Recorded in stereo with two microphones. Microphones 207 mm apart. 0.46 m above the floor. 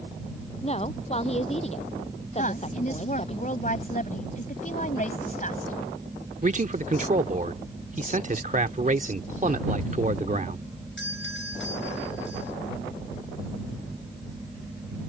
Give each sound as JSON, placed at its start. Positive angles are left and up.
{"t": 0.6, "sound": "a woman speaking", "side_deg": 30}
{"t": 2.4, "sound": "a woman speaking", "side_deg": 40}
{"t": 6.4, "sound": "a man speaking", "side_deg": -35}
{"t": 11.0, "sound": "a doorbell", "side_deg": 65}